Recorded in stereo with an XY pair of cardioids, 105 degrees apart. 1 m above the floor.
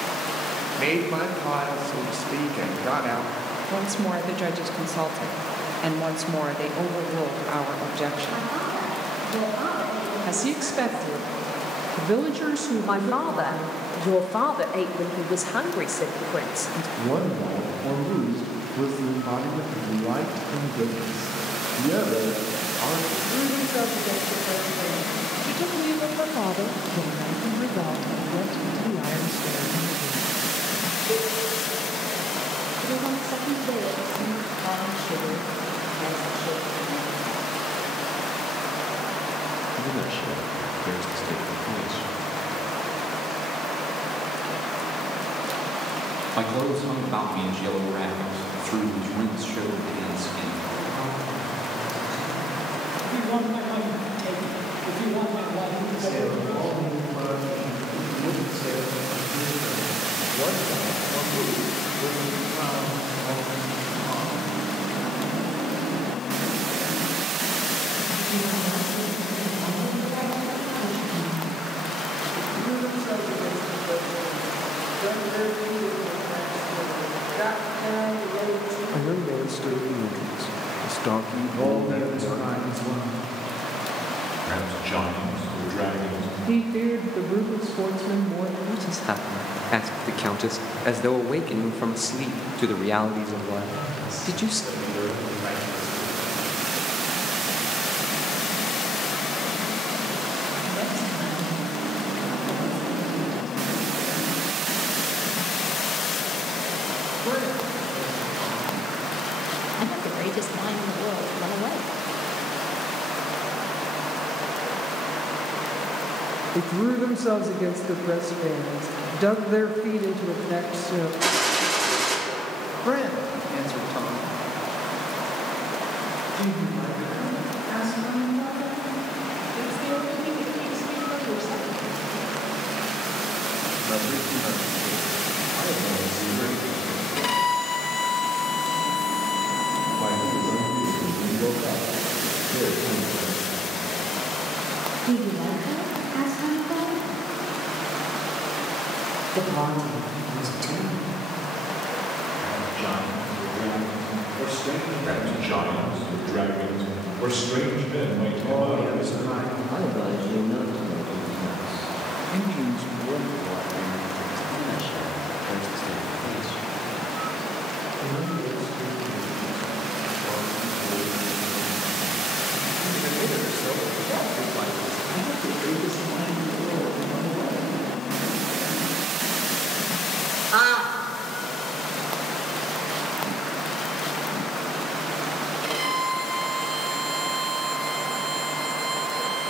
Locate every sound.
0.8 s a woman speaking: 25° right, 1.0 m
3.7 s a woman speaking: 20° right, 0.7 m
8.3 s a man speaking: 55° right, 1.2 m
10.3 s a woman speaking: 40° right, 0.5 m
12.8 s a man speaking: 30° left, 0.5 m
17.0 s a man speaking: 35° right, 0.7 m
23.1 s a woman speaking: 40° left, 0.9 m
25.4 s a woman speaking: 40° left, 0.6 m
31.1 s a cowbell: 15° right, 1.3 m
32.8 s a woman speaking: 45° right, 0.6 m
34.6 s a woman speaking: 40° left, 0.8 m
39.8 s a man speaking: 35° left, 0.7 m
46.4 s a man speaking: 45° right, 1.3 m
50.7 s a woman speaking: 70° right, 2.5 m
53.0 s a man speaking: 60° right, 1.7 m
55.7 s a man speaking: 50° right, 2.5 m
60.3 s a man speaking: 25° left, 1.3 m
62.4 s a woman speaking: 15° right, 1.5 m
68.2 s a woman speaking: 55° right, 3 m
72.3 s a woman speaking: 45° right, 1.8 m
78.9 s a man speaking: 45° left, 0.5 m
81.5 s a man speaking: 15° right, 0.9 m
84.5 s a man speaking: 5° left, 2 m
86.5 s a woman speaking: 35° right, 0.6 m
88.7 s a man speaking: 15° left, 0.5 m
93.6 s a man speaking: 50° right, 2.5 m
100.6 s a woman speaking: 10° right, 2.5 m
107.2 s a man speaking: 25° left, 1.3 m
109.8 s a woman speaking: 60° left, 0.7 m
116.5 s a woman speaking: straight ahead, 0.6 m
121.2 s a gunshot: 30° right, 1.2 m
122.8 s a man speaking: 20° left, 1.0 m
126.3 s a woman speaking: 55° right, 2.5 m
129.6 s a woman speaking: 5° right, 2 m
133.8 s a man speaking: 25° right, 1.2 m
135.6 s a man speaking: 40° right, 1.3 m
137.2 s a violin: 40° left, 0.8 m
140.0 s a man speaking: 40° right, 1.1 m
145.1 s a woman speaking: 45° right, 0.9 m
149.3 s a woman speaking: 50° right, 2.5 m
152.4 s a man speaking: 20° right, 2 m
155.0 s a man speaking: 40° right, 3 m
158.3 s a man speaking: 25° right, 2 m
159.7 s a man speaking: 5° right, 1.0 m
162.3 s a man speaking: straight ahead, 1.0 m
164.5 s a man speaking: 65° left, 0.9 m
168.0 s a man speaking: 5° right, 2.5 m
172.9 s a man speaking: 65° right, 1.1 m
175.1 s a woman speaking: 15° left, 1.3 m
180.5 s a scream: 70° right, 0.9 m
185.6 s a violin: 25° right, 0.8 m